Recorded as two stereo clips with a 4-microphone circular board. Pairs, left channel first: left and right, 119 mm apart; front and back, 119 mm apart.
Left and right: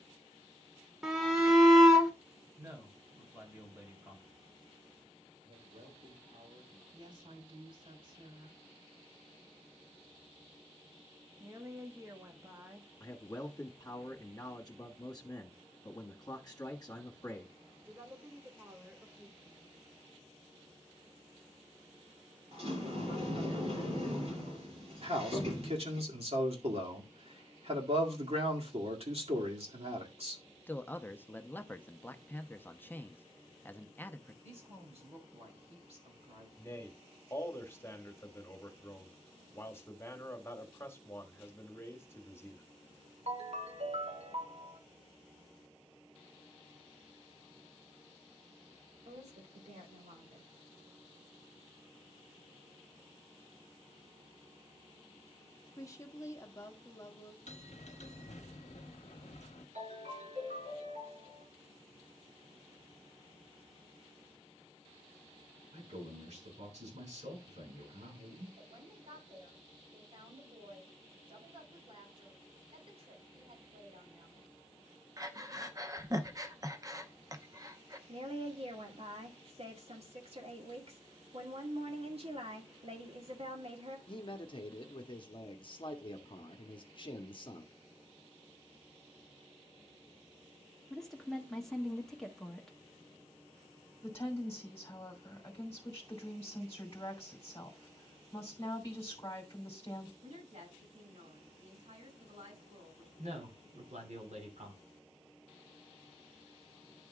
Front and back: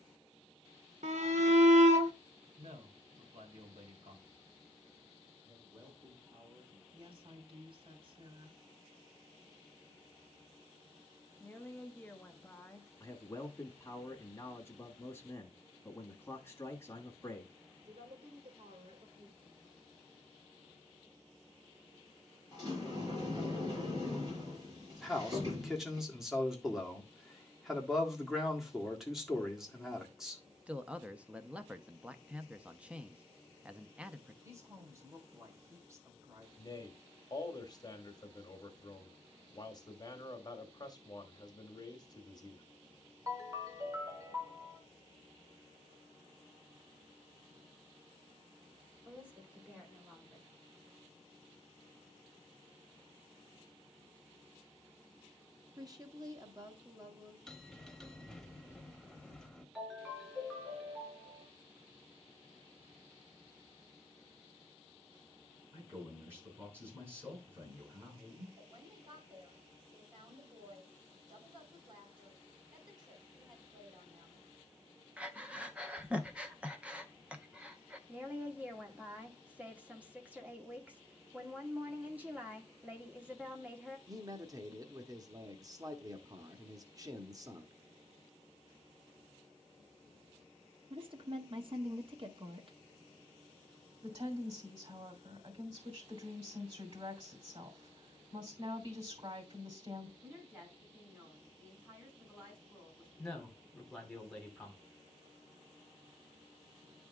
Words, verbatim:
No, replied the old lady calmly. Have wealthy power? Yes, I do, said Sarah. Nearly a year went by. I have wealth and power and knowledge above most men, but when the clock strikes, I'm afraid. Developing the power of wisdom. The house, with kitchens and cellars below, had above the ground floor two stories and attics. Still others led leopards and black panthers on chains, as an added protection. These homes looked like heaps of pride. Nay, all their standards have been overthrown, whilst the banner of that oppressed one has been raised to the zenith. Elizabeth could bear it no longer. Appreciably above the level of I'd go and nurse the foxes myself if I knew how. But when they got there, they found the boy, doubled up with laughter, at the trick he had played on them. Nearly a year went by, save some six or eight weeks, when one morning in July, Lady Isabel made her... He meditated with his legs slightly apart and his chin sunk. What is to prevent my sending the ticket for it? The tendencies, however, against which the dream censor directs itself, must now be described from the standpoint. Inner death became known. The entire civilized world was... No, replied the old lady promptly.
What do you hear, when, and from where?
1.0 s a shout: 175° right, 1.6 m
2.6 s a man speaking: 160° right, 2.5 m
5.4 s a man speaking: 115° right, 3 m
6.9 s a woman speaking: 135° right, 3.5 m
11.4 s a woman speaking: 55° right, 1.1 m
13.0 s a man speaking: 60° left, 1.4 m
17.9 s a woman speaking: 165° right, 2 m
22.5 s a sliding door: 125° right, 4.5 m
25.0 s a man speaking: 95° right, 1.7 m
30.7 s a man speaking: 120° left, 0.6 m
34.4 s a woman speaking: 115° right, 3 m
36.6 s a man speaking: 30° left, 1.4 m
43.3 s a ringtone: 120° right, 1.1 m
49.0 s a woman speaking: 105° right, 2.5 m
55.8 s a woman speaking: 140° left, 1.1 m
57.5 s a bell: 85° left, 0.9 m
59.8 s a ringtone: 95° right, 4 m
65.7 s a man speaking: 110° right, 5.5 m
68.6 s a woman speaking: 130° right, 4 m
75.2 s breathing: 110° right, 0.7 m
78.1 s a woman speaking: 105° right, 1.6 m
84.1 s a man speaking: 125° left, 1.0 m
90.9 s a woman speaking: 175° left, 1.0 m
94.0 s a woman speaking: 150° left, 2.5 m
100.2 s a woman speaking: 115° right, 5 m
103.2 s a man speaking: 85° right, 2.5 m